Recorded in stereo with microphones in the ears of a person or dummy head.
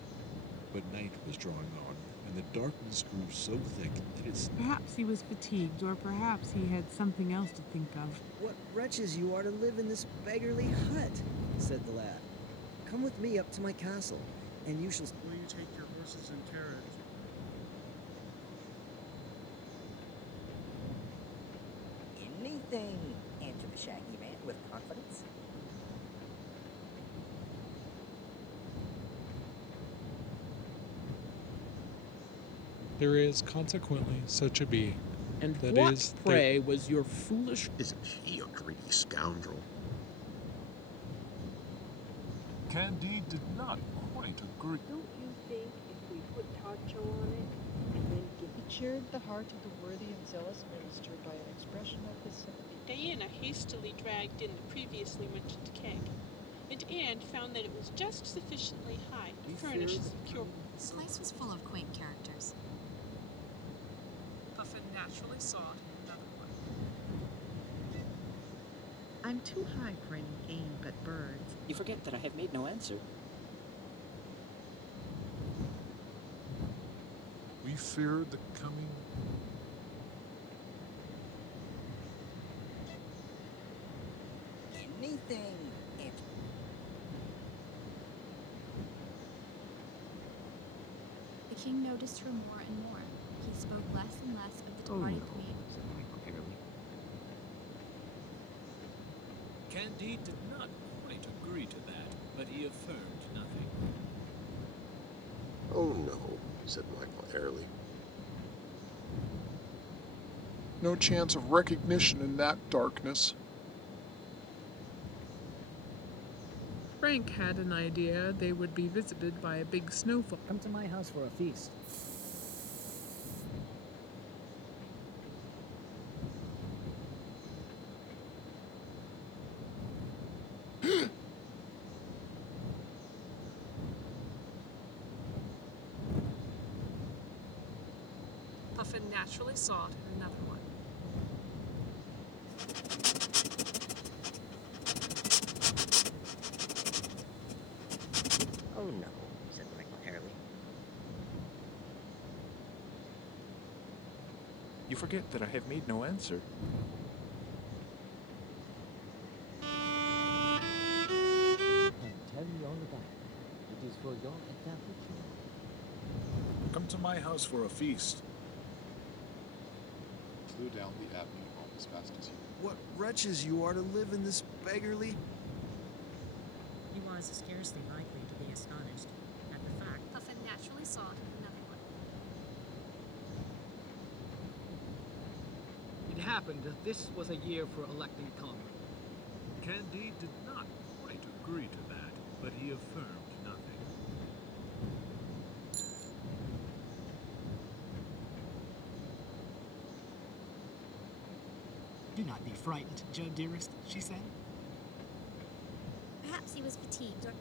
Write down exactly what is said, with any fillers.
But night was drawing on, and the darkness grew so thick that it's... Perhaps he was fatigued, or perhaps he had something else to think of. What wretches you are to live in this beggarly hut, said the lad. Come with me up to my castle, and you shall... Will you take your horses and carriage? Anything, answered the Shaggy Man with confidence. There is consequently such a being. And that what, is pray, that... was your foolish... Isn't he a greedy scoundrel? Candide did not quite agree. Don't you think if we put Tarcho on it, and then give it cheered the heart of the worthy and zealous minister by an expression of his sympathy? Diana hastily dragged in the previously mentioned keg, and Anne found that it was just sufficiently high to furnish a secure... Slice was full of quaint characters. Puffin naturally sought another one. I'm too high for any game but birds. You forget that I have made no answer. We feared the coming... Anything. The king noticed her more and more. He spoke less and less of the departed oh, no. queen. Candide did not quite agree to that, but he affirmed nothing. Oh no, said Michael airily. No chance of recognition in that darkness. Frank had an idea they would be visited by a big snowfall. Come to my house for a feast. Puffin naturally sought another one. Oh no, said Michael airily. You forget that I have made no answer. I tell you all about it. It is for your advantage. Come to my house for a feast. Flew down the avenue almost as fast as you. What wretches you are to live in this beggarly... He was scarcely likely to be astonished at the fact. Puffin naturally sought another one. It happened that this was a year for electing Congress. Candide did not quite agree to that, but he affirmed nothing. Do not be frightened, Joe dearest, she said. Perhaps he was fatigued or...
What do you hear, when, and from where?
0.7 s a man speaking: 40° right (ahead or behind)
4.6 s a woman speaking: 30° left (ahead or behind)
8.4 s a man speaking: 45° right (ahead or behind)
15.2 s a man speaking: 80° right
22.2 s a man speaking: 10° left (ahead or behind)
33.0 s a man speaking: 50° left (ahead or behind)
35.4 s a woman speaking: 40° left (ahead or behind)
37.8 s a man speaking: 15° left (ahead or behind)
42.7 s a man speaking: 20° right (ahead or behind)
44.9 s a woman speaking: centre (ahead or behind)
48.6 s a woman speaking: 15° left (ahead or behind)
52.9 s a woman speaking: 30° left (ahead or behind)
59.5 s a man speaking: 80° right
60.8 s a woman speaking: 85° right
64.5 s a woman speaking: 80° right
69.2 s a woman speaking: 5° right (ahead or behind)
71.7 s a man speaking: 30° right (ahead or behind)
77.6 s a man speaking: 75° right (ahead or behind)
84.7 s a man speaking: 55° left (ahead or behind)
91.5 s a woman speaking: 80° right
94.8 s a man speaking: 10° left (ahead or behind)
99.7 s a man speaking: 55° right (ahead or behind)
105.7 s a man speaking: 25° right (ahead or behind)
110.8 s a woman speaking: 5° right (ahead or behind)
117.0 s a woman speaking: 50° left (ahead or behind)
120.5 s a man speaking: 50° right (ahead or behind)
121.8 s a hiss: 50° right (ahead or behind)
130.8 s a gasp: 30° left (ahead or behind)
138.8 s a woman speaking: 85° right
142.5 s breathing: 80° left
148.7 s a man speaking: 5° right (ahead or behind)
154.9 s a man speaking: 25° left (ahead or behind)
159.6 s a violin: 65° right (ahead or behind)
162.0 s a man speaking: 25° right (ahead or behind)
166.7 s a man speaking: 60° left (ahead or behind)
170.5 s a man speaking: 30° left (ahead or behind)
172.6 s a man speaking: 60° left (ahead or behind)
176.9 s a man speaking: 70° right (ahead or behind)
180.1 s a woman speaking: 75° right (ahead or behind)
186.1 s a man speaking: 5° right (ahead or behind)
189.6 s a man speaking: 15° left (ahead or behind)
195.7 s a bicycle bell: 65° right (ahead or behind)
202.2 s a man speaking: centre (ahead or behind)
206.2 s a woman speaking: 70° left (ahead or behind)